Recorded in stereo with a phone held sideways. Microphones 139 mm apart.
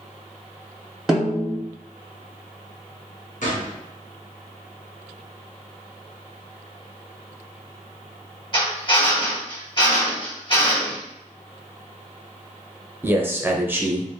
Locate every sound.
1.1 s a snare drum: 5° right (ahead or behind), 1.2 m
3.4 s a gunshot: 65° left (ahead or behind), 0.8 m
8.5 s a drill: 35° left (ahead or behind), 1.4 m
13.0 s a man speaking: 15° right (ahead or behind), 0.5 m